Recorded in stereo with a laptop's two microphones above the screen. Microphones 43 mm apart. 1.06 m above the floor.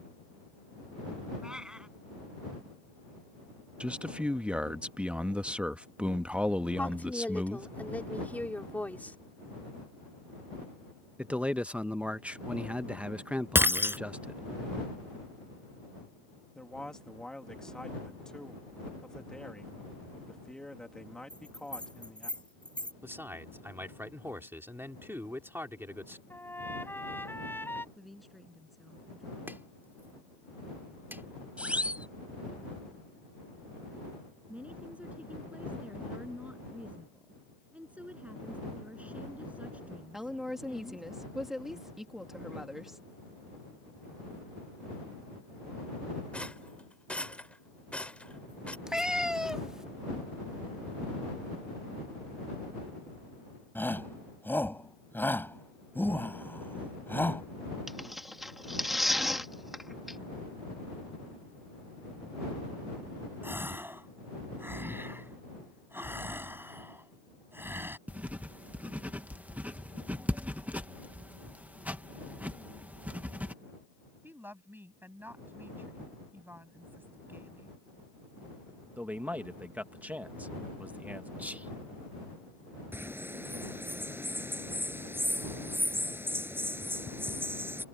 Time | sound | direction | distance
1.4 | a cat meowing | 20° right (ahead or behind) | ?
3.8 | a man speaking | 25° right (ahead or behind) | ?
6.8 | a woman speaking | 40° left (ahead or behind) | ?
11.2 | a man speaking | 30° right (ahead or behind) | ?
13.6 | breaking glass | 70° right (ahead or behind) | ?
16.6 | a man speaking | 15° left (ahead or behind) | ?
21.3 | a bell | 25° left (ahead or behind) | ?
23.0 | a man speaking | 65° right (ahead or behind) | ?
26.3 | a trumpet | 65° left (ahead or behind) | ?
27.9 | a woman speaking | centre (ahead or behind) | ?
29.5 | chopping | 55° right (ahead or behind) | ?
31.6 | a siren | 30° right (ahead or behind) | ?
34.5 | a woman speaking | 35° right (ahead or behind) | ?
40.1 | a woman speaking | 10° right (ahead or behind) | ?
46.3 | a rattle | 30° left (ahead or behind) | ?
48.9 | a cat meowing | 15° right (ahead or behind) | ?
53.8 | a shout | 55° left (ahead or behind) | ?
57.9 | tearing paper | 5° right (ahead or behind) | ?
63.4 | a gasp | 60° right (ahead or behind) | ?
68.1 | writing | 35° right (ahead or behind) | ?
74.2 | a woman speaking | 55° right (ahead or behind) | ?
79.0 | a man speaking | 40° right (ahead or behind) | ?
81.4 | whispering | 40° right (ahead or behind) | ?
82.9 | a bird | 65° right (ahead or behind) | ?